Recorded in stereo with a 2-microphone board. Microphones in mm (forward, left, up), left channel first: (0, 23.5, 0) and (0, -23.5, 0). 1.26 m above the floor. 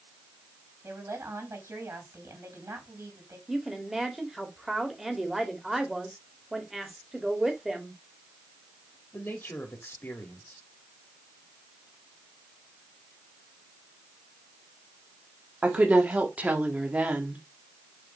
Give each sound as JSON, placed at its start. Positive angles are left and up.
{"t": 0.8, "sound": "a woman speaking", "side_deg": -75, "distance_m": 4.5}
{"t": 3.5, "sound": "a woman speaking", "side_deg": -10, "distance_m": 2.5}
{"t": 9.1, "sound": "a man speaking", "side_deg": 50, "distance_m": 2.5}
{"t": 15.6, "sound": "a woman speaking", "side_deg": -30, "distance_m": 2.5}